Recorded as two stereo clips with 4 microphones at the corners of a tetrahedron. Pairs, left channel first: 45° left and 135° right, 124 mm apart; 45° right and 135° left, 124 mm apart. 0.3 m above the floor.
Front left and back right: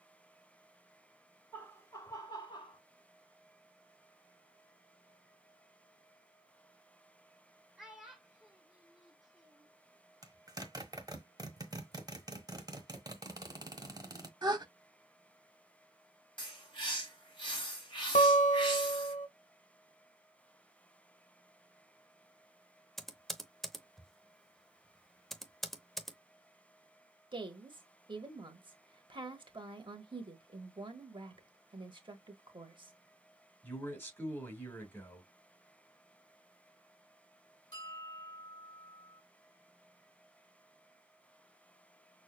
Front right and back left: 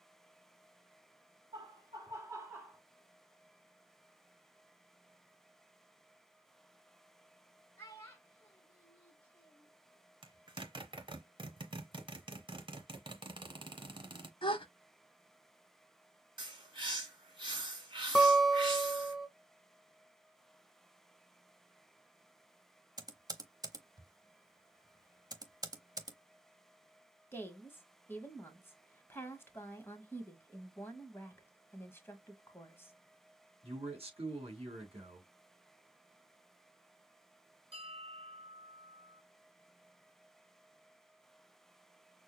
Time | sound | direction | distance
1.5 | laughter | 110° left | 1.3 m
7.8 | a child speaking | 55° right | 0.8 m
10.2 | a zipper | 170° left | 1.2 m
14.4 | a gasp | 85° right | 0.8 m
16.4 | a bird | 90° left | 1.9 m
18.1 | a guitar | 40° left | 0.6 m
23.0 | typing on a keyboard | 130° left | 0.7 m
27.3 | a woman speaking | 110° right | 1.2 m
33.6 | a man speaking | 115° left | 2.5 m
37.7 | a bell | 100° left | 2.5 m